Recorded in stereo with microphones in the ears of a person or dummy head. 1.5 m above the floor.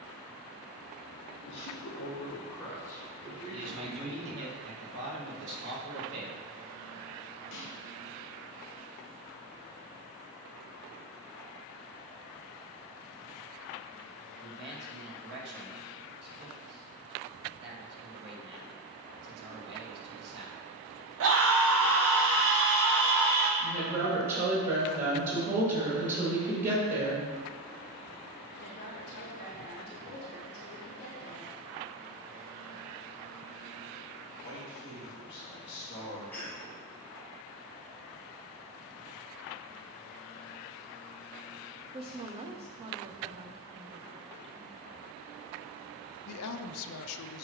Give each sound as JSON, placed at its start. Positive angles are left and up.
{"t": 1.5, "sound": "a man speaking", "side_deg": 75, "distance_m": 1.4}
{"t": 3.5, "sound": "a man speaking", "side_deg": -75, "distance_m": 2.0}
{"t": 7.5, "sound": "a snare drum", "side_deg": 65, "distance_m": 1.4}
{"t": 14.4, "sound": "a man speaking", "side_deg": -60, "distance_m": 2.0}
{"t": 21.2, "sound": "a scream", "side_deg": -60, "distance_m": 0.9}
{"t": 23.6, "sound": "a woman speaking", "side_deg": -40, "distance_m": 2.5}
{"t": 28.5, "sound": "a woman speaking", "side_deg": 45, "distance_m": 2.5}
{"t": 34.4, "sound": "a man speaking", "side_deg": 20, "distance_m": 3.0}
{"t": 36.3, "sound": "a cough", "side_deg": 10, "distance_m": 1.7}
{"t": 41.9, "sound": "a woman speaking", "side_deg": -25, "distance_m": 0.8}
{"t": 46.3, "sound": "a woman speaking", "side_deg": 80, "distance_m": 0.6}